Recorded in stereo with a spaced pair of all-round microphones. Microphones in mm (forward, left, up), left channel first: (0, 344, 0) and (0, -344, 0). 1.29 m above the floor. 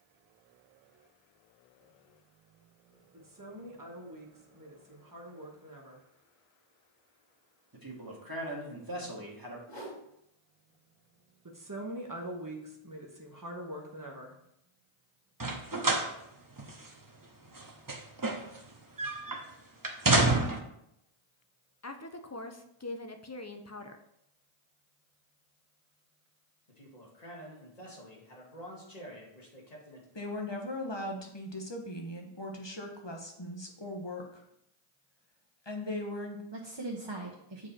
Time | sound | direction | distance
3.1 | a woman speaking | 30° right (ahead or behind) | 1.3 m
7.7 | a man speaking | 30° right (ahead or behind) | 1.9 m
9.7 | a whoosh | 35° left (ahead or behind) | 1.8 m
11.4 | a woman speaking | 30° right (ahead or behind) | 0.9 m
15.4 | a dog barking | 30° right (ahead or behind) | 0.8 m
21.8 | a woman speaking | 25° left (ahead or behind) | 0.6 m
26.7 | a man speaking | 70° left (ahead or behind) | 2.5 m
30.1 | a woman speaking | 40° left (ahead or behind) | 1.2 m
36.5 | a woman speaking | 40° right (ahead or behind) | 0.9 m